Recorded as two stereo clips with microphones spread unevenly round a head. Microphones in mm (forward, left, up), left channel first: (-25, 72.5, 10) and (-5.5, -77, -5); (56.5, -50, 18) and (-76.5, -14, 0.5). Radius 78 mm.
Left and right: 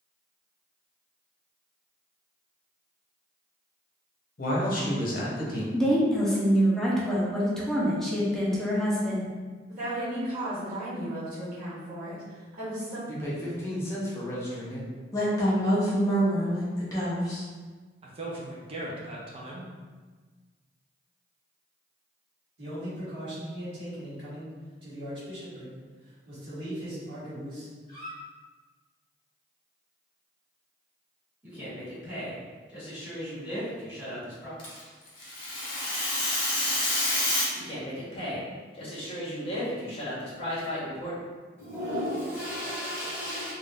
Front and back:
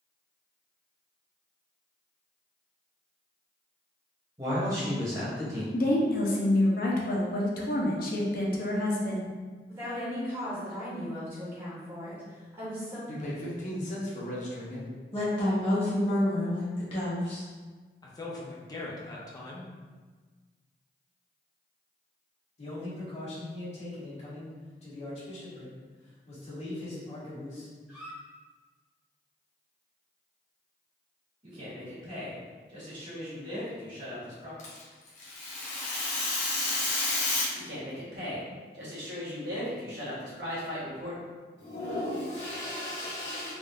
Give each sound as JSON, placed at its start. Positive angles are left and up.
{"t": 4.4, "sound": "a man speaking", "azimuth_deg": 90, "distance_m": 0.8}
{"t": 5.7, "sound": "a woman speaking", "azimuth_deg": 10, "distance_m": 0.6}
{"t": 9.7, "sound": "a woman speaking", "azimuth_deg": -135, "distance_m": 1.1}
{"t": 13.1, "sound": "a man speaking", "azimuth_deg": 25, "distance_m": 0.7}
{"t": 15.1, "sound": "a woman speaking", "azimuth_deg": 30, "distance_m": 1.0}
{"t": 18.0, "sound": "a man speaking", "azimuth_deg": -45, "distance_m": 0.6}
{"t": 22.6, "sound": "a man speaking", "azimuth_deg": -55, "distance_m": 1.6}
{"t": 27.9, "sound": "a squeak", "azimuth_deg": 75, "distance_m": 1.1}
{"t": 31.4, "sound": "a man speaking", "azimuth_deg": -155, "distance_m": 1.8}
{"t": 34.6, "sound": "a rattle", "azimuth_deg": 35, "distance_m": 0.6}
{"t": 37.5, "sound": "a man speaking", "azimuth_deg": 145, "distance_m": 1.2}
{"t": 41.6, "sound": "a toilet flushing", "azimuth_deg": -5, "distance_m": 1.5}